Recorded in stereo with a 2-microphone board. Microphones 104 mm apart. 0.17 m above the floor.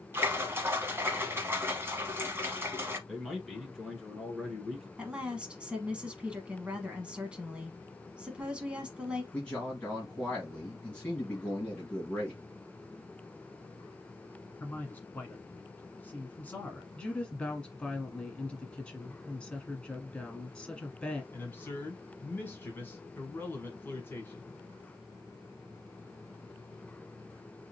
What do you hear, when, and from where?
0.1 s a splash: 25° right (ahead or behind), 0.9 m
3.1 s a man speaking: 5° right (ahead or behind), 2.5 m
5.0 s a woman speaking: 10° right (ahead or behind), 1.2 m
9.3 s a man speaking: 10° left (ahead or behind), 1.6 m
14.6 s a man speaking: 15° left (ahead or behind), 1.4 m
16.9 s a woman speaking: 10° left (ahead or behind), 1.4 m
21.3 s a man speaking: 20° left (ahead or behind), 1.6 m